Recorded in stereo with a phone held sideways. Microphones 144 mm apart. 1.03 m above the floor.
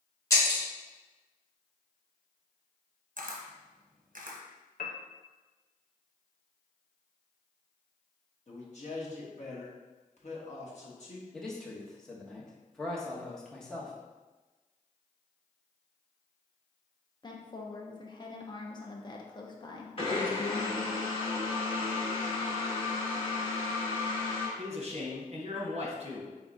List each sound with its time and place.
0.3 s breaking glass: 20° left (ahead or behind), 1.2 m
3.2 s a camera shutter: 70° right (ahead or behind), 0.7 m
4.8 s a piano: 75° left (ahead or behind), 0.5 m
8.5 s a man speaking: 55° left (ahead or behind), 1.1 m
11.3 s a man speaking: 5° left (ahead or behind), 1.0 m
17.2 s a woman speaking: 30° left (ahead or behind), 0.7 m
20.0 s a blender: 40° left (ahead or behind), 1.0 m
24.6 s a man speaking: 45° right (ahead or behind), 0.9 m